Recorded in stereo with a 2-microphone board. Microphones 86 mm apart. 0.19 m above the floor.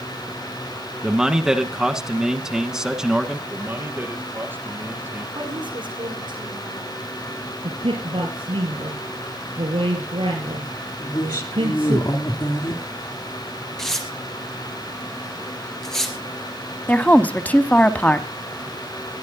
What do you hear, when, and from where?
1.0 s a man speaking: 5° right (ahead or behind), 1.5 m
3.5 s a man speaking: 25° right (ahead or behind), 3.5 m
5.3 s a woman speaking: 65° right (ahead or behind), 8 m
7.6 s a man speaking: 75° right (ahead or behind), 6 m
11.0 s a woman speaking: 50° left (ahead or behind), 2 m
13.8 s tearing paper: 5° left (ahead or behind), 3.5 m
16.9 s a woman speaking: 20° left (ahead or behind), 1.0 m